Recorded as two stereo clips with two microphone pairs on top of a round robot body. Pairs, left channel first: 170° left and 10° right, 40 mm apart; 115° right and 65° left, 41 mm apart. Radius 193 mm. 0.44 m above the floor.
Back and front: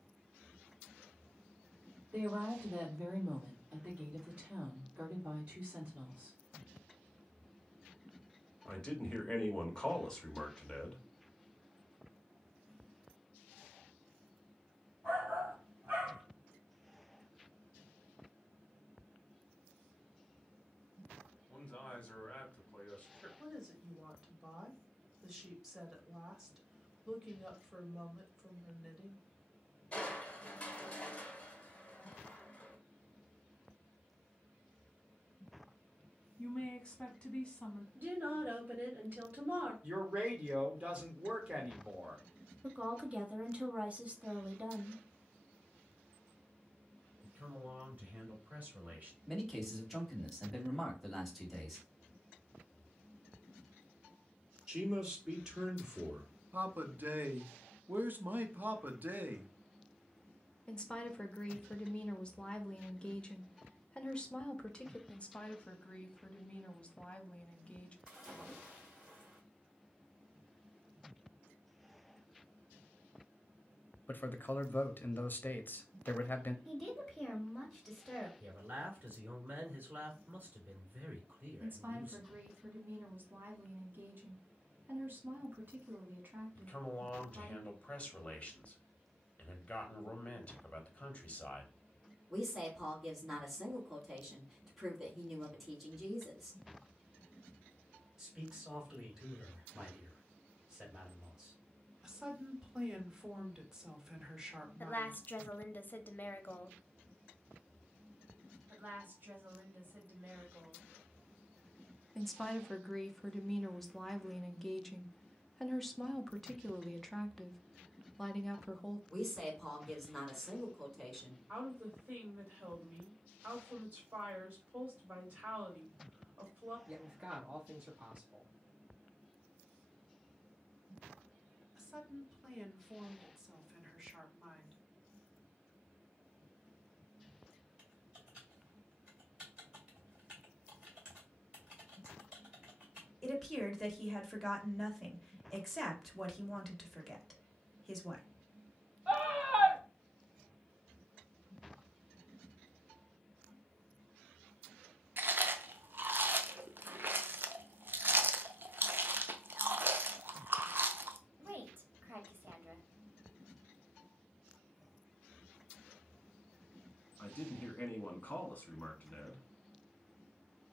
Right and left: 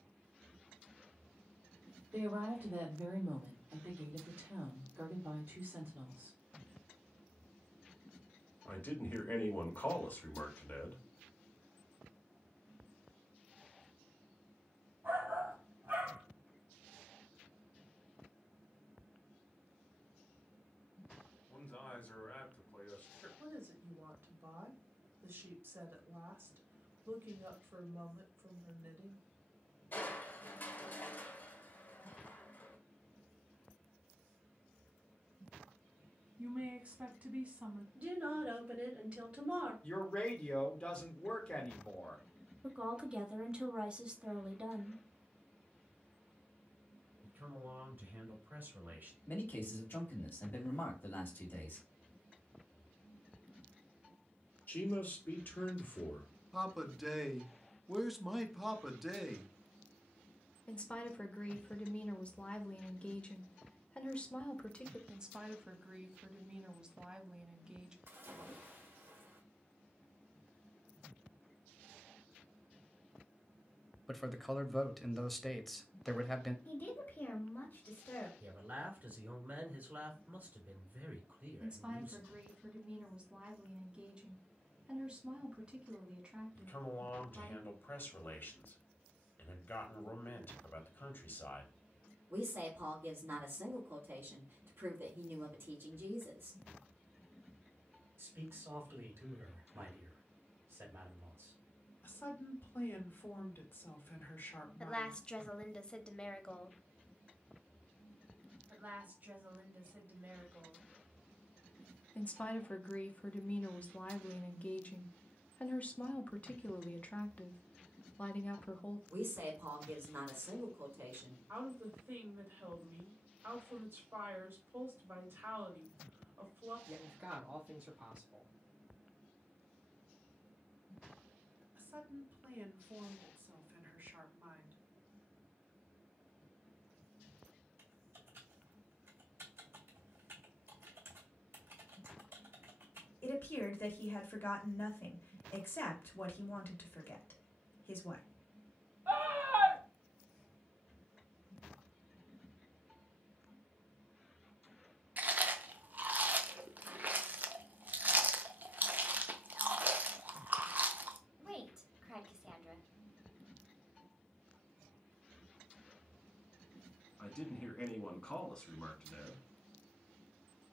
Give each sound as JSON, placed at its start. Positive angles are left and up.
{"t": 2.1, "sound": "a woman speaking", "azimuth_deg": 35, "distance_m": 2.0}
{"t": 8.7, "sound": "a man speaking", "azimuth_deg": -120, "distance_m": 1.8}
{"t": 15.0, "sound": "a shout", "azimuth_deg": 35, "distance_m": 2.5}
{"t": 21.5, "sound": "a man speaking", "azimuth_deg": -140, "distance_m": 1.8}
{"t": 23.4, "sound": "a woman speaking", "azimuth_deg": 65, "distance_m": 1.9}
{"t": 29.9, "sound": "crushing", "azimuth_deg": -135, "distance_m": 1.7}
{"t": 36.4, "sound": "a woman speaking", "azimuth_deg": 100, "distance_m": 1.4}
{"t": 38.0, "sound": "a woman speaking", "azimuth_deg": 20, "distance_m": 1.9}
{"t": 39.8, "sound": "a man speaking", "azimuth_deg": -55, "distance_m": 1.5}
{"t": 42.6, "sound": "a woman speaking", "azimuth_deg": 25, "distance_m": 1.5}
{"t": 47.2, "sound": "a man speaking", "azimuth_deg": 30, "distance_m": 3.0}
{"t": 49.3, "sound": "a man speaking", "azimuth_deg": -105, "distance_m": 1.9}
{"t": 54.7, "sound": "a man speaking", "azimuth_deg": -95, "distance_m": 1.8}
{"t": 56.5, "sound": "a man speaking", "azimuth_deg": -15, "distance_m": 1.0}
{"t": 60.7, "sound": "a woman speaking", "azimuth_deg": -145, "distance_m": 1.2}
{"t": 65.1, "sound": "a woman speaking", "azimuth_deg": 125, "distance_m": 1.1}
{"t": 68.1, "sound": "a splash", "azimuth_deg": 60, "distance_m": 2.0}
{"t": 74.1, "sound": "a man speaking", "azimuth_deg": 165, "distance_m": 0.9}
{"t": 76.7, "sound": "a woman speaking", "azimuth_deg": -105, "distance_m": 1.8}
{"t": 78.4, "sound": "a man speaking", "azimuth_deg": 30, "distance_m": 2.5}
{"t": 81.6, "sound": "a woman speaking", "azimuth_deg": 10, "distance_m": 1.8}
{"t": 86.5, "sound": "a man speaking", "azimuth_deg": -135, "distance_m": 1.6}
{"t": 92.3, "sound": "a woman speaking", "azimuth_deg": 70, "distance_m": 2.5}
{"t": 98.2, "sound": "a man speaking", "azimuth_deg": 60, "distance_m": 2.0}
{"t": 102.0, "sound": "a woman speaking", "azimuth_deg": -90, "distance_m": 1.7}
{"t": 104.8, "sound": "a woman speaking", "azimuth_deg": -175, "distance_m": 1.0}
{"t": 108.7, "sound": "a woman speaking", "azimuth_deg": 30, "distance_m": 2.0}
{"t": 112.2, "sound": "a woman speaking", "azimuth_deg": -110, "distance_m": 1.0}
{"t": 119.1, "sound": "a woman speaking", "azimuth_deg": 70, "distance_m": 2.5}
{"t": 121.5, "sound": "a woman speaking", "azimuth_deg": 40, "distance_m": 2.5}
{"t": 126.9, "sound": "a man speaking", "azimuth_deg": 30, "distance_m": 1.4}
{"t": 131.8, "sound": "a woman speaking", "azimuth_deg": 65, "distance_m": 1.6}
{"t": 137.8, "sound": "typing on a keyboard", "azimuth_deg": 55, "distance_m": 2.5}
{"t": 143.2, "sound": "a woman speaking", "azimuth_deg": -105, "distance_m": 1.6}
{"t": 149.1, "sound": "a scream", "azimuth_deg": 45, "distance_m": 1.9}
{"t": 155.2, "sound": "chewing", "azimuth_deg": 25, "distance_m": 0.5}
{"t": 161.4, "sound": "a woman speaking", "azimuth_deg": 0, "distance_m": 1.5}
{"t": 167.2, "sound": "a man speaking", "azimuth_deg": -165, "distance_m": 1.6}